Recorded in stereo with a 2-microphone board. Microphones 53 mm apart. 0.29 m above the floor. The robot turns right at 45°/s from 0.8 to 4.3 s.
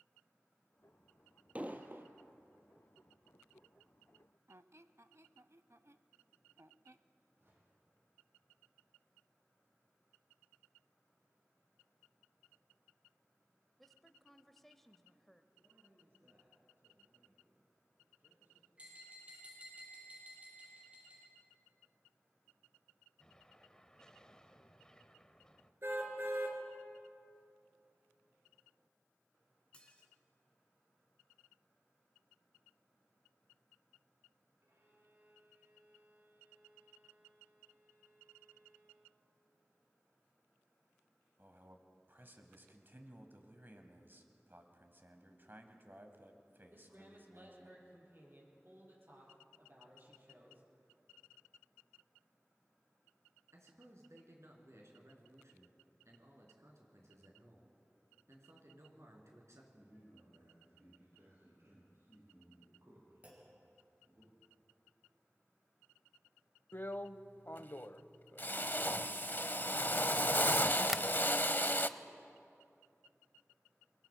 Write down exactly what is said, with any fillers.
Whispered conversations were heard. Oppressive this continual delirium is, thought Prince Andrew, trying to drive that face. Miss Gramus let her companion pull the top about as she chose. I suppose they did not wish a revolution and all its consequences at all, and thought it no harm to accept them. Drill on door.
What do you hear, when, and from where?
1.6 s an explosion: 25° right (ahead or behind), 1.4 m; by 2.1 s 50° right (ahead or behind), 1.4 m
4.5 s a squeak: 65° right (ahead or behind), 0.5 m
7.4 s a whoosh: 55° right (ahead or behind), 7 m
13.8 s a woman speaking: 5° left (ahead or behind), 1.0 m
15.5 s a man speaking: 50° right (ahead or behind), 6 m
18.8 s tapping: 25° right (ahead or behind), 10 m
23.2 s an explosion: 15° left (ahead or behind), 0.9 m
25.8 s a car horn: 50° right (ahead or behind), 3 m
29.7 s dishes clattering: 25° left (ahead or behind), 2.0 m
34.6 s a violin: 65° right (ahead or behind), 9 m
41.4 s a man speaking: 40° right (ahead or behind), 2 m
46.7 s a man speaking: 45° right (ahead or behind), 8 m
53.5 s a man speaking: 65° right (ahead or behind), 4 m
59.7 s a man speaking: 80° right, 9 m
63.2 s a clunk: 30° right (ahead or behind), 4 m
66.7 s a drill: 40° left (ahead or behind), 0.6 m
70.9 s tapping: 5° right (ahead or behind), 0.5 m